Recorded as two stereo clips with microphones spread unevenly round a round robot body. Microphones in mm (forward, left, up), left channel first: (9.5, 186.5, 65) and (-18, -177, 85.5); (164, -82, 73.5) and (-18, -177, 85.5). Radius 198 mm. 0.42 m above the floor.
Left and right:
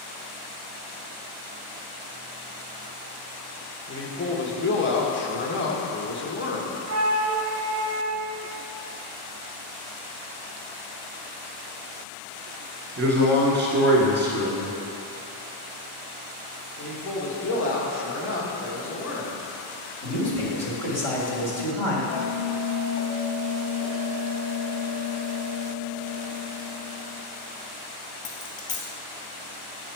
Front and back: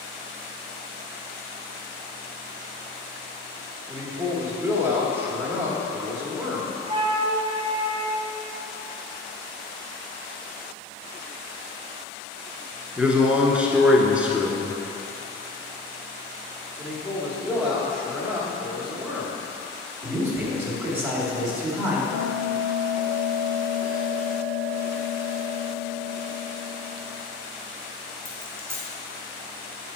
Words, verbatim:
When he pulled his bill out, sure enough, there was a worm. It is a long story, Miss Scriven. When he pulled his bill out, sure enough, there was a worm. Newspapers have criticized it as too high.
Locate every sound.
3.9 s a man speaking: 125° left, 1.1 m
6.9 s a flute: 100° right, 0.8 m
13.0 s a man speaking: 65° right, 1.2 m
16.8 s a man speaking: 115° left, 1.4 m
20.0 s a man speaking: 115° left, 1.9 m
22.1 s a bell: 45° left, 1.0 m
28.2 s a dropped coin: 125° left, 1.3 m